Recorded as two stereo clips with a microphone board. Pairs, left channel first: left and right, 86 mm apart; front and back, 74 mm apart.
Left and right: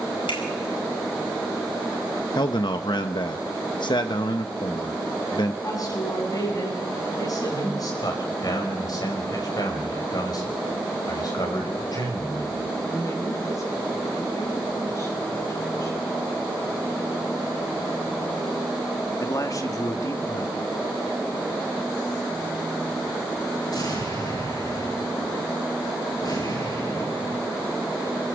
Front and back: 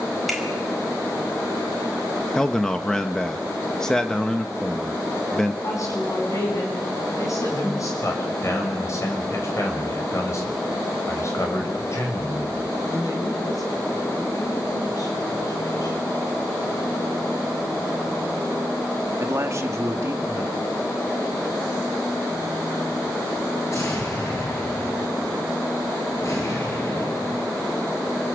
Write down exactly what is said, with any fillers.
Elganov ran back, sat down in a corner, bent. Pastor David, it's the new spot down in the Sandy Pitch Valley in Gunnison. I discovered a genuine. At last she drew a deep breath.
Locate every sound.
0.3 s a finger snap: 90° left, 5 m
2.4 s a man speaking: 80° left, 1.1 m
5.6 s a woman speaking: 45° left, 8.5 m
8.0 s a man speaking: 50° left, 6 m
12.9 s a woman speaking: 40° left, 5.5 m
19.2 s a man speaking: 135° left, 2 m
23.7 s an explosion: 50° left, 9 m